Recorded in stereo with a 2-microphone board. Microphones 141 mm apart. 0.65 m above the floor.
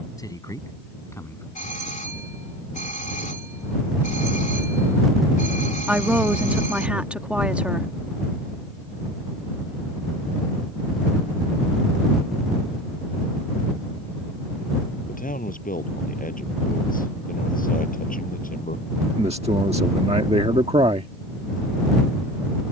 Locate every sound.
0.2 s a man speaking: 25° left (ahead or behind); by 1.4 s 15° left (ahead or behind)
1.6 s a doorbell: 60° left (ahead or behind)
5.9 s a woman speaking: 10° right (ahead or behind)
15.1 s a man speaking: 75° left (ahead or behind)
19.2 s a man speaking: 45° right (ahead or behind)